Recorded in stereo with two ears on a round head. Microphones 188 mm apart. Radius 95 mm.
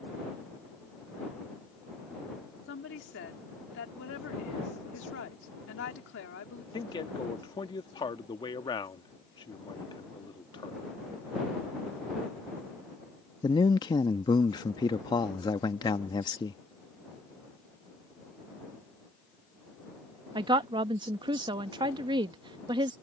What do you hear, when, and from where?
2.7 s a woman speaking: 65° left (ahead or behind)
6.7 s a man speaking: 20° left (ahead or behind)
13.4 s a man speaking: 20° left (ahead or behind)
20.4 s a woman speaking: 25° right (ahead or behind)